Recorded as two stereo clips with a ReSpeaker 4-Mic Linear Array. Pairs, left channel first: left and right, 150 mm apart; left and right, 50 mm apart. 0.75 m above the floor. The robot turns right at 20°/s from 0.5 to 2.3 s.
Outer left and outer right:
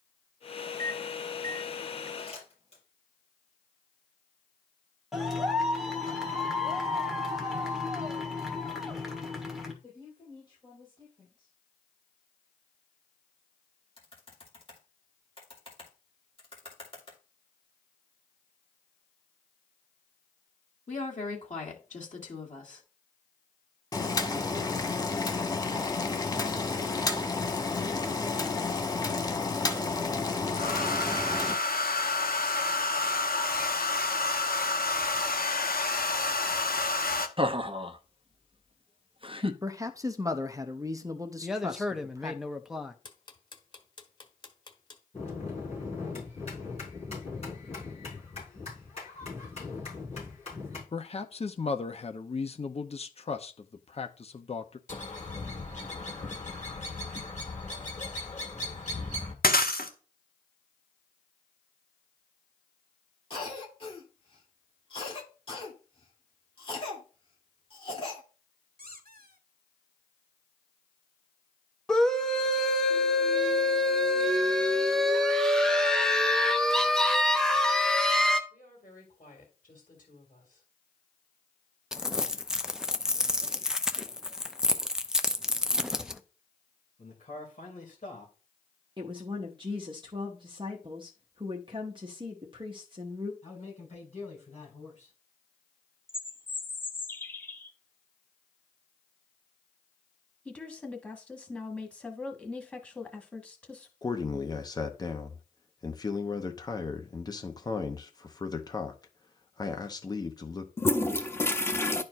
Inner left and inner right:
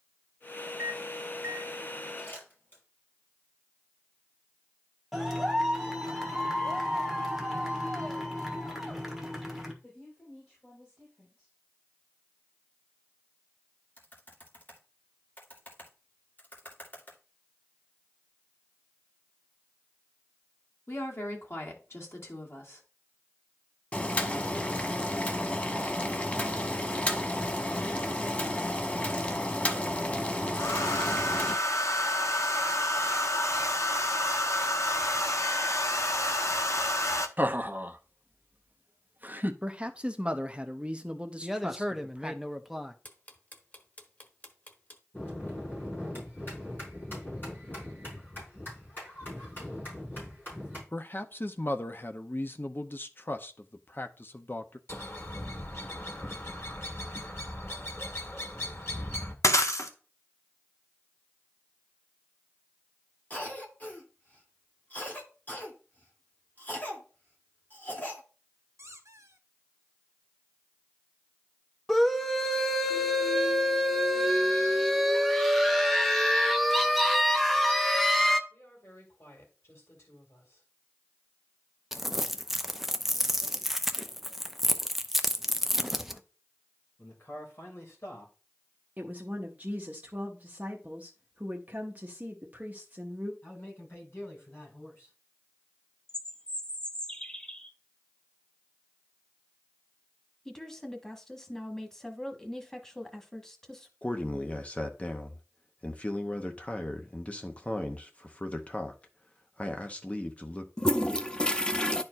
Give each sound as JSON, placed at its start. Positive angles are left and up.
{"t": 0.8, "sound": "a microwave", "side_deg": -65, "distance_m": 1.0}
{"t": 2.2, "sound": "crumpling", "side_deg": 40, "distance_m": 5.5}
{"t": 5.1, "sound": "a clap", "side_deg": -5, "distance_m": 1.4}
{"t": 9.8, "sound": "a woman speaking", "side_deg": 30, "distance_m": 4.5}
{"t": 14.0, "sound": "typing on a keyboard", "side_deg": 40, "distance_m": 2.0}
{"t": 20.9, "sound": "a woman speaking", "side_deg": 55, "distance_m": 2.0}
{"t": 23.9, "sound": "boiling", "side_deg": 25, "distance_m": 0.8}
{"t": 30.6, "sound": "a hair dryer", "side_deg": 75, "distance_m": 0.7}
{"t": 37.4, "sound": "laughter", "side_deg": -35, "distance_m": 0.7}
{"t": 39.6, "sound": "a man speaking", "side_deg": -20, "distance_m": 0.6}
{"t": 41.4, "sound": "a man speaking", "side_deg": -5, "distance_m": 0.8}
{"t": 43.0, "sound": "ticking", "side_deg": 30, "distance_m": 0.9}
{"t": 45.1, "sound": "a bell", "side_deg": 45, "distance_m": 5.0}
{"t": 50.9, "sound": "a man speaking", "side_deg": 45, "distance_m": 0.7}
{"t": 54.9, "sound": "a bird", "side_deg": 55, "distance_m": 1.7}
{"t": 59.4, "sound": "breaking glass", "side_deg": 75, "distance_m": 0.8}
{"t": 63.3, "sound": "a cough", "side_deg": 35, "distance_m": 2.5}
{"t": 68.8, "sound": "a squeak", "side_deg": -80, "distance_m": 1.4}
{"t": 71.9, "sound": "a scream", "side_deg": 5, "distance_m": 0.8}
{"t": 78.5, "sound": "a woman speaking", "side_deg": 60, "distance_m": 2.5}
{"t": 81.9, "sound": "crumpling", "side_deg": -5, "distance_m": 0.5}
{"t": 87.0, "sound": "a man speaking", "side_deg": 60, "distance_m": 2.5}
{"t": 89.0, "sound": "a woman speaking", "side_deg": -35, "distance_m": 0.9}
{"t": 93.4, "sound": "a man speaking", "side_deg": 50, "distance_m": 5.5}
{"t": 96.1, "sound": "a bird", "side_deg": 15, "distance_m": 0.6}
{"t": 100.5, "sound": "a woman speaking", "side_deg": 10, "distance_m": 1.3}
{"t": 104.0, "sound": "a man speaking", "side_deg": 25, "distance_m": 0.7}
{"t": 110.8, "sound": "a toilet flushing", "side_deg": 15, "distance_m": 0.5}